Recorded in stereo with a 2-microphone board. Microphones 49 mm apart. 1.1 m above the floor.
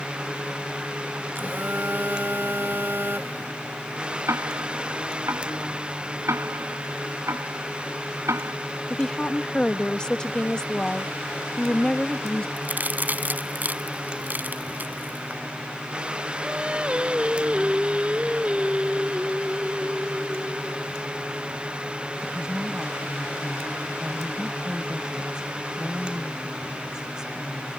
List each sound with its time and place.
1.4 s a phone buzzing: 55° right (ahead or behind)
4.3 s ticking: 90° right
8.9 s a woman speaking: 20° left (ahead or behind)
12.6 s a crack: 40° right (ahead or behind)
16.4 s singing: 25° right (ahead or behind)
22.2 s a woman speaking: 15° right (ahead or behind)